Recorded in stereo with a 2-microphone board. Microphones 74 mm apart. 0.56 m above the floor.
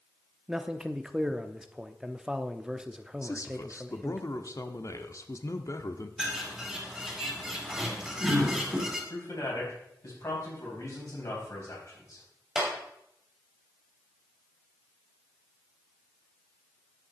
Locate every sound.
0.5 s a man speaking: 10° right (ahead or behind), 0.6 m
3.2 s a man speaking: 45° left (ahead or behind), 0.8 m
6.2 s a bird: 5° right (ahead or behind), 2.5 m
9.1 s a man speaking: 45° left (ahead or behind), 4 m
12.6 s a clap: 5° right (ahead or behind), 3 m